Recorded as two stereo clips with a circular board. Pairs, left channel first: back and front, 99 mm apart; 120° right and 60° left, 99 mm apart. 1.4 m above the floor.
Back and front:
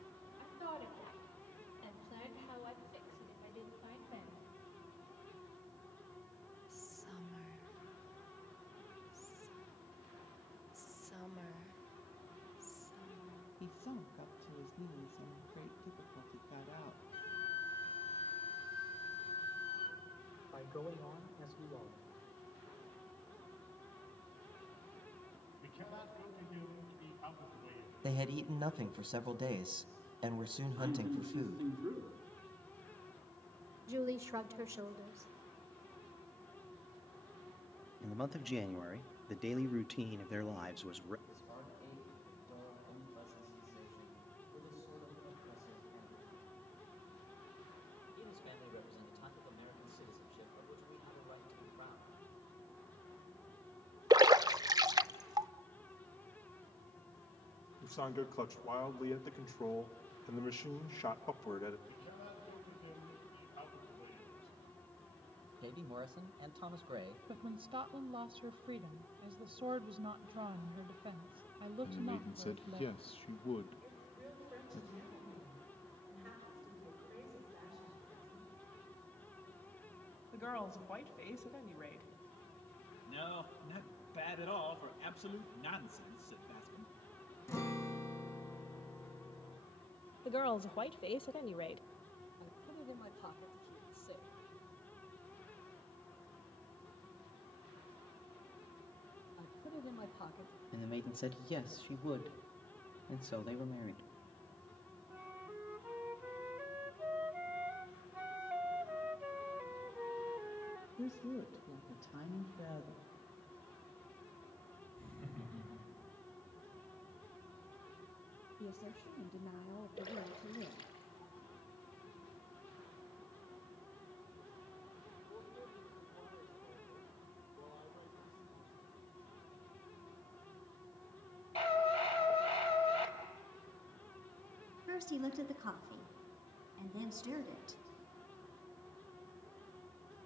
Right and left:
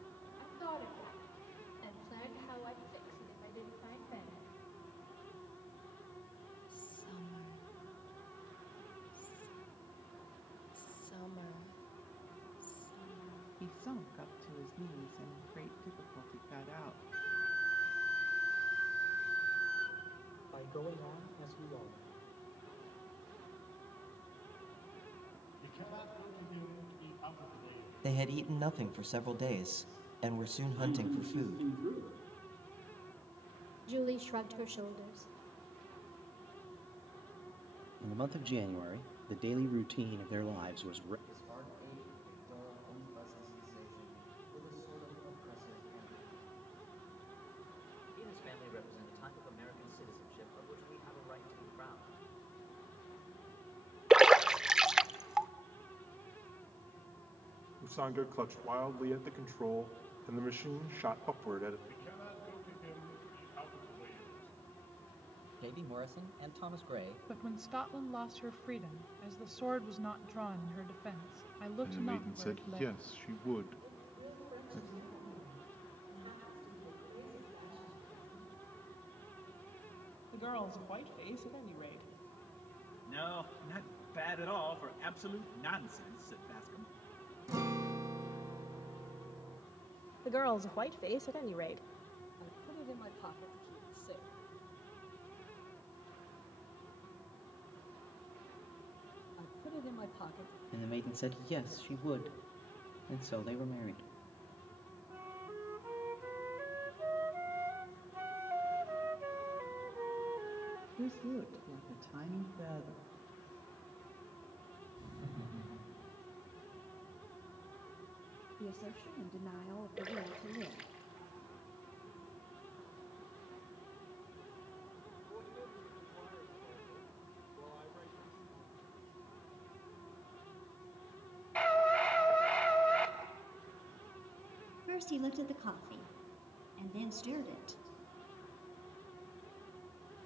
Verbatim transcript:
I thought of that and planned how I'd fix it if I didn't find Bennett. Summer. Summer. Summer. He sunk up to his knees and in great difficulty got out. By going on as we are. We cannot go to him to be out of the way. They had eaten nothing for several days, and were soon hunting for food. Julie shrugged her shoulders. In the month of January, the daily routine of their lives was re- His heart ached with dull, unpleasant sensation, with a sort of oppressive anger. He and his family represent a type of American citizenship of which we have a right to be proud. Usanga clutched wildly at the control, and the machine shot upward at it. We cannot go to him out of the way. J D Morrison and Thomas Gray. But when Scotland lost her freedom, as the sword was not drawn in her defense, I looked and the maiden said yes, she would. Real friendship never knew. It happens to be a crazy fashion present. The girl's a white face at any rate. No, not bad at all for absolute nonsense, said Bascom. The girl's a white face at any rate. I put it in my pocket to keep it safe. I put it in my pocket. And the maiden said yes, she would. And so they were married. This looked like a tiny feather. The assertion and denial of the will to live. First he looked at the coffee, and then stirred it.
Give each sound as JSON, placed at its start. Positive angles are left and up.
{"t": 0.4, "sound": "a woman speaking", "azimuth_deg": -160, "distance_m": 6.0}
{"t": 6.7, "sound": "whispering", "azimuth_deg": -90, "distance_m": 0.8}
{"t": 13.6, "sound": "a woman speaking", "azimuth_deg": 165, "distance_m": 1.2}
{"t": 17.1, "sound": "a flute", "azimuth_deg": 160, "distance_m": 4.0}
{"t": 20.5, "sound": "a man speaking", "azimuth_deg": -135, "distance_m": 2.5}
{"t": 25.6, "sound": "a man speaking", "azimuth_deg": -150, "distance_m": 8.5}
{"t": 28.0, "sound": "a man speaking", "azimuth_deg": 40, "distance_m": 1.1}
{"t": 30.8, "sound": "a man speaking", "azimuth_deg": 60, "distance_m": 3.0}
{"t": 33.9, "sound": "a woman speaking", "azimuth_deg": 60, "distance_m": 1.4}
{"t": 38.0, "sound": "a man speaking", "azimuth_deg": 85, "distance_m": 0.8}
{"t": 41.3, "sound": "a man speaking", "azimuth_deg": 120, "distance_m": 7.0}
{"t": 48.2, "sound": "a man speaking", "azimuth_deg": 170, "distance_m": 4.5}
{"t": 54.1, "sound": "a splash", "azimuth_deg": -20, "distance_m": 0.5}
{"t": 57.8, "sound": "a man speaking", "azimuth_deg": 130, "distance_m": 1.8}
{"t": 61.9, "sound": "a man speaking", "azimuth_deg": 170, "distance_m": 7.5}
{"t": 65.6, "sound": "a man speaking", "azimuth_deg": 45, "distance_m": 1.1}
{"t": 67.3, "sound": "a woman speaking", "azimuth_deg": -25, "distance_m": 0.6}
{"t": 71.8, "sound": "a man speaking", "azimuth_deg": 165, "distance_m": 1.0}
{"t": 73.8, "sound": "a woman speaking", "azimuth_deg": 90, "distance_m": 8.5}
{"t": 80.3, "sound": "a woman speaking", "azimuth_deg": -115, "distance_m": 3.0}
{"t": 83.1, "sound": "a man speaking", "azimuth_deg": 175, "distance_m": 1.8}
{"t": 87.5, "sound": "a guitar", "azimuth_deg": 115, "distance_m": 1.1}
{"t": 90.2, "sound": "a woman speaking", "azimuth_deg": -170, "distance_m": 0.6}
{"t": 92.4, "sound": "a man speaking", "azimuth_deg": -155, "distance_m": 1.7}
{"t": 99.4, "sound": "a man speaking", "azimuth_deg": -150, "distance_m": 1.0}
{"t": 100.7, "sound": "a man speaking", "azimuth_deg": -145, "distance_m": 1.4}
{"t": 105.1, "sound": "a flute", "azimuth_deg": 50, "distance_m": 0.6}
{"t": 111.0, "sound": "a woman speaking", "azimuth_deg": 120, "distance_m": 2.0}
{"t": 115.0, "sound": "laughter", "azimuth_deg": 105, "distance_m": 7.5}
{"t": 118.6, "sound": "a woman speaking", "azimuth_deg": 165, "distance_m": 1.8}
{"t": 120.0, "sound": "a splash", "azimuth_deg": 140, "distance_m": 5.0}
{"t": 125.2, "sound": "a man speaking", "azimuth_deg": 140, "distance_m": 4.5}
{"t": 131.6, "sound": "a scream", "azimuth_deg": 165, "distance_m": 6.0}
{"t": 134.9, "sound": "a woman speaking", "azimuth_deg": 55, "distance_m": 3.0}